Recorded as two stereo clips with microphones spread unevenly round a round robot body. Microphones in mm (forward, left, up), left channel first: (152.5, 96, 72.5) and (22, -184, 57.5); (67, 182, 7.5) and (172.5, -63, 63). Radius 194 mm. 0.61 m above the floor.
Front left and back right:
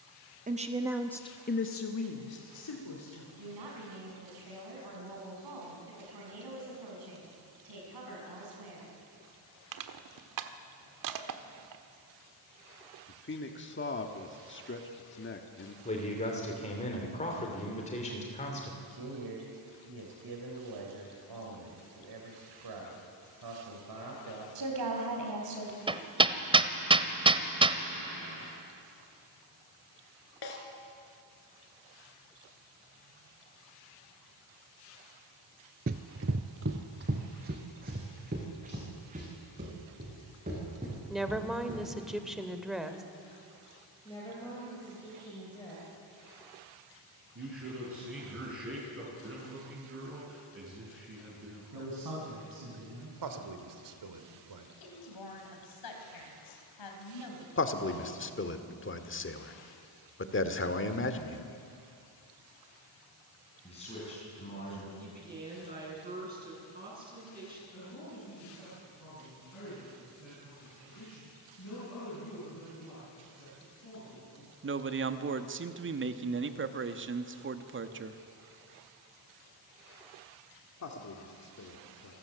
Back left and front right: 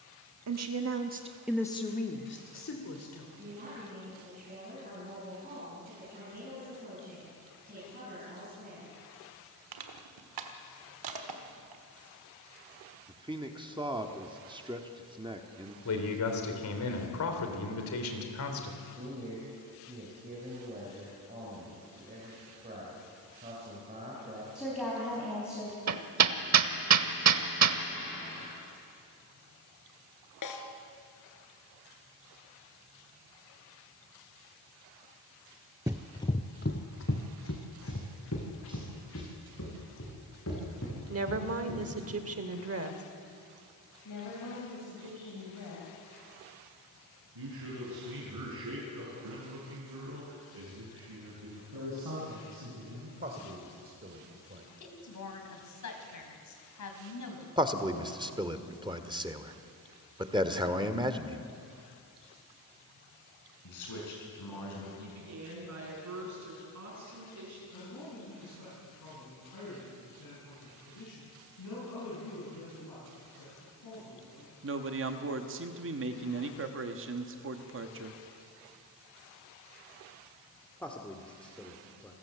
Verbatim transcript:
And she announced in the serenest, simplest tone, "You're not reading into the trailer or mobile home. A tornado is approaching. Take cover elsewhere." The phoenix sobbed as it stretched its neck and... Lady Augusta came in and proffered the invitation to Constance. Needed. She is feeling leisure, almond to every subscriber. Costing five dollars. Sir Galahad answered. Never mind this Egyptian address. Never mind this Egyptian address. You should have seen her shake the prim-looking girl as if she had been... There was something sitting. Possibly Mister Spilett replied. Things born of such parents have no... Possibly Mister Spilett, replied the sailor. But that is how I imagine him. He switched to Martin. He began by a burst of ostentatious... I have always been disgusted upon them entirely from the standpoint of tradition. None other good have ever lasted except the quality of them. Nobody on board seemed to be making any preparations for departure. Possibly Mister Spilett.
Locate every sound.
0.5 s a woman speaking: 55° right, 1.6 m; by 3.3 s 95° left, 3 m
3.4 s a woman speaking: 135° right, 6 m
9.7 s crushing: 95° right, 1.4 m
13.1 s a man speaking: 15° left, 1.6 m
15.8 s a man speaking: 135° left, 3 m
18.8 s a man speaking: 140° right, 3 m
24.6 s a woman speaking: 155° right, 3.5 m
25.9 s hammering: 40° right, 1.2 m
30.4 s a snare drum: 100° left, 2.5 m
35.9 s running footsteps: 90° right, 0.6 m; by 42.1 s 170° left, 7.5 m
41.1 s a woman speaking: 25° right, 2 m
44.0 s a woman speaking: 145° left, 3.5 m
47.4 s a man speaking: 65° right, 6.5 m
51.7 s a man speaking: 100° right, 5.5 m
53.2 s a man speaking: 135° right, 2.0 m
54.8 s a woman speaking: 95° left, 4 m
57.6 s a man speaking: 10° left, 1.7 m
63.6 s a man speaking: 140° left, 6 m
65.0 s a woman speaking: 55° right, 8.5 m
67.7 s a man speaking: 120° left, 8.5 m
74.6 s a man speaking: 105° right, 1.2 m
80.8 s a man speaking: 35° left, 2 m